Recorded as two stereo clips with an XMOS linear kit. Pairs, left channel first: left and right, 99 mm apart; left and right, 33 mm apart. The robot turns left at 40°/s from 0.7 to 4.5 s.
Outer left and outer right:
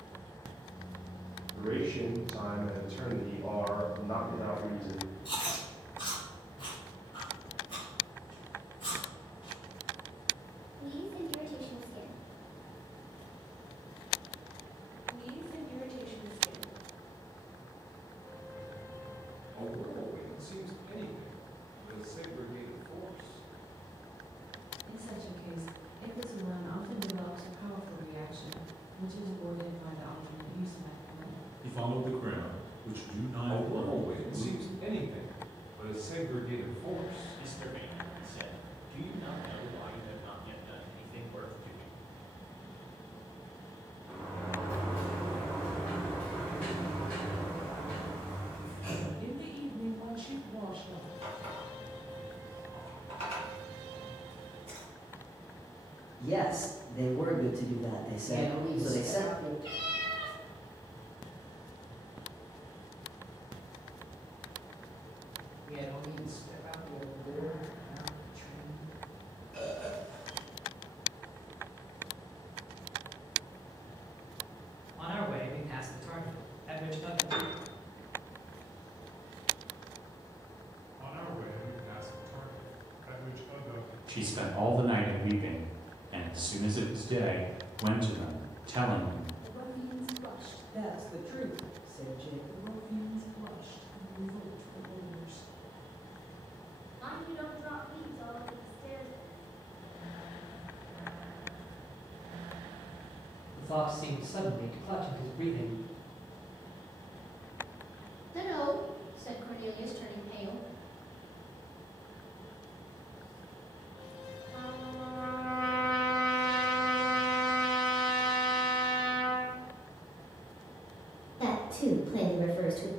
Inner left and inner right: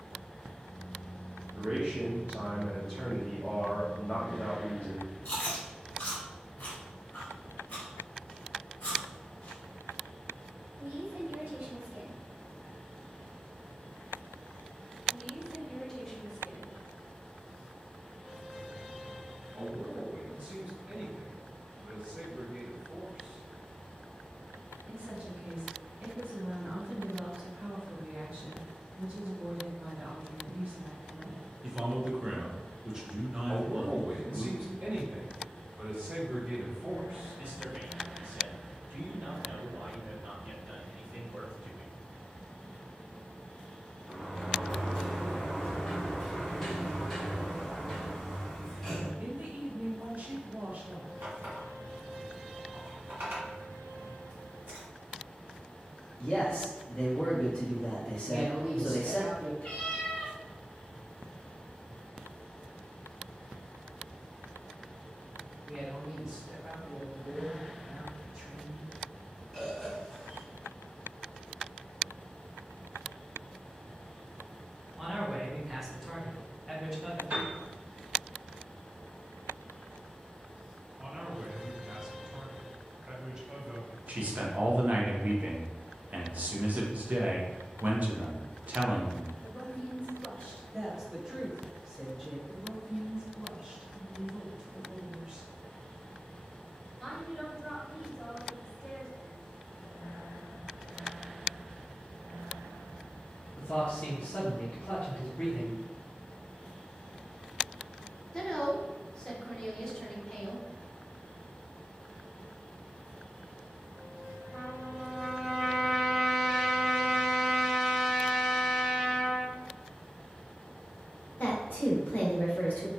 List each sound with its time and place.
1.6 s a man speaking: 120° right, 0.6 m; by 5.1 s 120° left, 0.6 m
5.2 s chewing: 55° left (ahead or behind), 0.9 m
10.8 s a woman speaking: 55° right (ahead or behind), 1.0 m
15.1 s a woman speaking: 5° left (ahead or behind), 0.7 m
19.5 s a man speaking: 70° right (ahead or behind), 1.6 m
24.9 s a woman speaking: 60° right (ahead or behind), 1.2 m
31.6 s a man speaking: 25° right (ahead or behind), 0.6 m
33.5 s a man speaking: 75° right (ahead or behind), 1.4 m
37.4 s a man speaking: 70° right (ahead or behind), 1.4 m
44.1 s a sliding door: 15° left (ahead or behind), 1.0 m
49.2 s a woman speaking: 55° right (ahead or behind), 0.7 m
51.2 s a running tap: 85° right, 1.5 m
56.2 s a man speaking: 25° left (ahead or behind), 0.7 m
58.3 s a man speaking: 25° right (ahead or behind), 0.6 m
59.6 s a cat meowing: 55° left (ahead or behind), 0.8 m
65.7 s a man speaking: 20° right (ahead or behind), 1.2 m
69.5 s a bird: 10° left (ahead or behind), 1.3 m
75.0 s a man speaking: 5° right (ahead or behind), 0.7 m
77.3 s a piano: 50° right (ahead or behind), 1.2 m
81.0 s a man speaking: 25° right (ahead or behind), 0.6 m
84.1 s a man speaking: 55° right (ahead or behind), 0.6 m
89.4 s a woman speaking: 60° left (ahead or behind), 0.7 m
90.7 s a woman speaking: 15° right (ahead or behind), 0.9 m
92.5 s a woman speaking: 30° right (ahead or behind), 0.6 m
97.0 s a woman speaking: 5° left (ahead or behind), 1.0 m
103.6 s a man speaking: 50° left (ahead or behind), 0.7 m
108.3 s a woman speaking: 25° left (ahead or behind), 0.7 m
114.5 s a trumpet: 5° right (ahead or behind), 1.1 m
121.4 s a woman speaking: 60° left (ahead or behind), 0.8 m